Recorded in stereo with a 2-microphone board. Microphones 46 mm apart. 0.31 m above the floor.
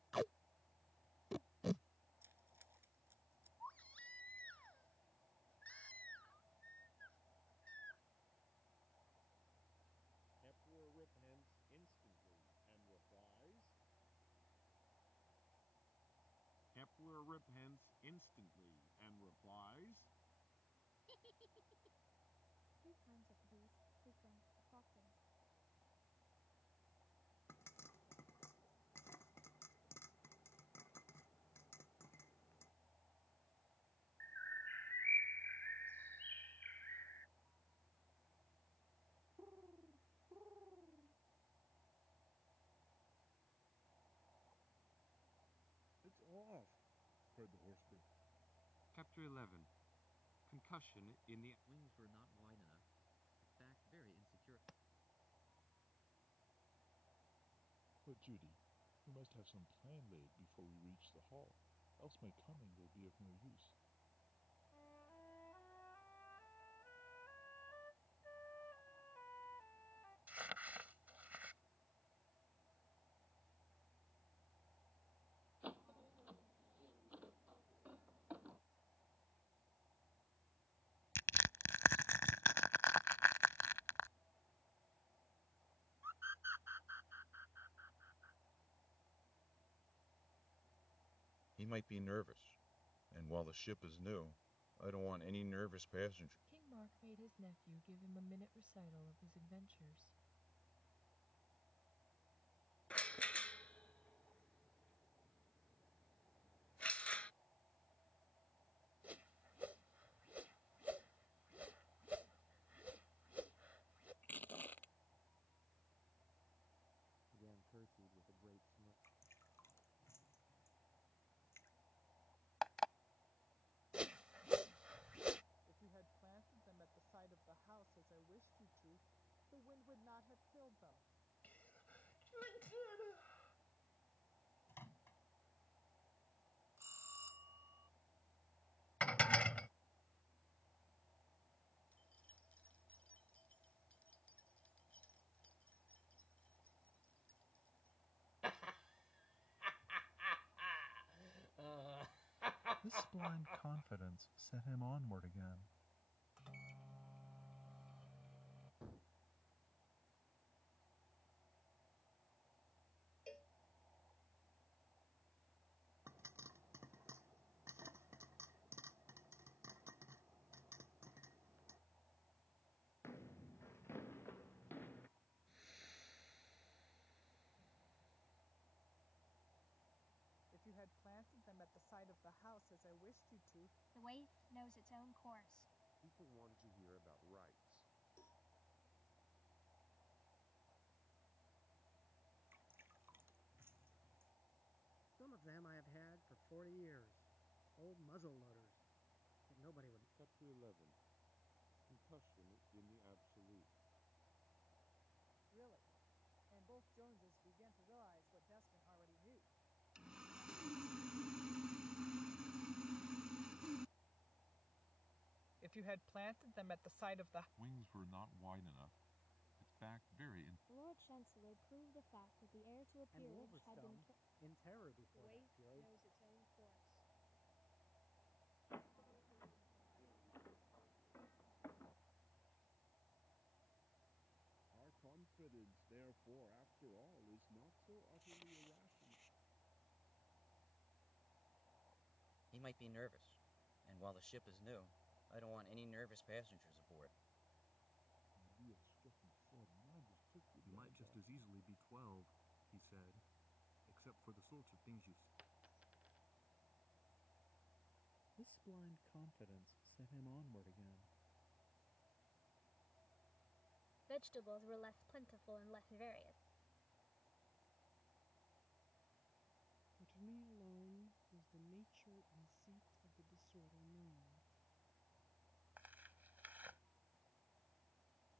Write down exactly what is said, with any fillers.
Kepler repents instantly and replies, Kepler repents instantly and replies, These kinds of beasts frequent the coffin. It's off, cried the horseman. Chapter eleven. Concussion in the... Wings were not wide enough. Back very insecure. But Judy, we must have some plan laid before we reach the hall, else my coming will be of no use. He might be nervous, and while the ship is new, I don't want any nervous passenger. King Mark made his nephew give him a minute recital of his adventures. Again curtsied with a great smirk. If you had planted them at the side of the house as I wished you to, the wind would not have killed them. This blind confidence set him onward again. If you had planted them at the side of the house as I wished you to. The waif knows its own course. People wanted to hear about rights. Some of them I have had for forty years. Old muzzle loaders. But nobody would... Chapter eleven. Concussion in the absolute. Really? And both Joneses began to realize what Desmond already knew. If you had planted them at the side of the... Wings were not wide enough. Its back very... In the Lord Chancellor proved the fact that the heir to a peerage had been... in terror before that period. Knows its own course. Our confidence, therefore, after all, is not so utterly irrational. He might be nervous, and while the ship is new, I don't want any nervous passengers aboard. You might just as easily be twelve, he said, except for the sorts of things you... This blind confidence set him onward again. Vegetables were less plentiful and less various. But to me alone was the nature and seat of the disorder known.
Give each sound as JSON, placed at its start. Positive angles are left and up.
{"t": 0.1, "sound": "tape being pulled", "side_deg": -5}
{"t": 2.2, "sound": "keys jangling", "side_deg": -65}
{"t": 3.6, "sound": "a baby crying", "side_deg": 35}
{"t": 10.4, "sound": "a man speaking", "side_deg": 25}
{"t": 16.8, "sound": "a man speaking", "side_deg": 60}
{"t": 21.1, "sound": "a giggle", "side_deg": 30}
{"t": 22.8, "sound": "a woman speaking", "side_deg": -75}
{"t": 27.5, "sound": "a pop", "side_deg": 75}
{"t": 34.2, "sound": "a bird", "side_deg": 55}
{"t": 39.4, "sound": "a bird", "side_deg": -60}
{"t": 46.0, "sound": "a man speaking", "side_deg": -70}
{"t": 48.9, "sound": "a man speaking", "side_deg": 40}
{"t": 51.7, "sound": "a man speaking", "side_deg": -15}
{"t": 54.7, "sound": "tapping", "side_deg": -5}
{"t": 58.1, "sound": "a man speaking", "side_deg": -30}
{"t": 64.7, "sound": "a flute", "side_deg": 50}
{"t": 70.3, "sound": "crumpling", "side_deg": -40}
{"t": 75.6, "sound": "a door slam", "side_deg": -40}
{"t": 81.2, "sound": "crushing", "side_deg": 70}
{"t": 86.0, "sound": "a scream", "side_deg": -65}
{"t": 91.6, "sound": "a man speaking", "side_deg": 15}
{"t": 96.5, "sound": "a woman speaking", "side_deg": -30}
{"t": 102.9, "sound": "a rattle", "side_deg": 30}
{"t": 109.0, "sound": "a whoosh", "side_deg": -40}
{"t": 114.2, "sound": "crushing", "side_deg": 45}
{"t": 117.3, "sound": "a man speaking", "side_deg": -60}
{"t": 119.0, "sound": "dripping", "side_deg": 85}
{"t": 122.6, "sound": "an alarm clock", "side_deg": 10}
{"t": 123.9, "sound": "a whoosh", "side_deg": -25}
{"t": 125.7, "sound": "a woman speaking", "side_deg": -75}
{"t": 131.4, "sound": "a sneeze", "side_deg": 40}
{"t": 134.7, "sound": "a microwave", "side_deg": 65}
{"t": 136.8, "sound": "a bell", "side_deg": -80}
{"t": 139.0, "sound": "dishes clattering", "side_deg": 30}
{"t": 141.9, "sound": "keys jangling", "side_deg": 30}
{"t": 148.4, "sound": "laughter", "side_deg": -20}
{"t": 152.8, "sound": "a man speaking", "side_deg": 35}
{"t": 156.4, "sound": "a microwave", "side_deg": -15}
{"t": 158.8, "sound": "a gunshot", "side_deg": -25}
{"t": 163.3, "sound": "a cowbell", "side_deg": 20}
{"t": 166.1, "sound": "a pop", "side_deg": -85}
{"t": 173.0, "sound": "footsteps", "side_deg": 80}
{"t": 175.5, "sound": "breathing", "side_deg": -5}
{"t": 180.5, "sound": "a woman speaking", "side_deg": 85}
{"t": 183.9, "sound": "a woman speaking", "side_deg": 20}
{"t": 186.0, "sound": "a man speaking", "side_deg": -30}
{"t": 188.2, "sound": "a cowbell", "side_deg": 80}
{"t": 192.5, "sound": "dripping", "side_deg": -60}
{"t": 195.2, "sound": "a man speaking", "side_deg": 75}
{"t": 200.2, "sound": "a man speaking", "side_deg": -80}
{"t": 205.5, "sound": "a woman speaking", "side_deg": -65}
{"t": 209.9, "sound": "sawing", "side_deg": -20}
{"t": 215.6, "sound": "a woman speaking", "side_deg": -30}
{"t": 217.6, "sound": "a man speaking", "side_deg": -35}
{"t": 220.7, "sound": "a woman speaking", "side_deg": 65}
{"t": 223.1, "sound": "a man speaking", "side_deg": 85}
{"t": 225.1, "sound": "a woman speaking", "side_deg": -15}
{"t": 228.7, "sound": "a door slam", "side_deg": 75}
{"t": 234.7, "sound": "a man speaking", "side_deg": -45}
{"t": 238.2, "sound": "crumpling", "side_deg": 0}
{"t": 242.5, "sound": "a man speaking", "side_deg": 15}
{"t": 248.3, "sound": "a man speaking", "side_deg": -70}
{"t": 250.7, "sound": "a man speaking", "side_deg": -65}
{"t": 255.4, "sound": "a dropped coin", "side_deg": -30}
{"t": 258.4, "sound": "a man speaking", "side_deg": 40}
{"t": 264.1, "sound": "a woman speaking", "side_deg": 30}
{"t": 270.0, "sound": "a woman speaking", "side_deg": -5}
{"t": 275.8, "sound": "tearing paper", "side_deg": -45}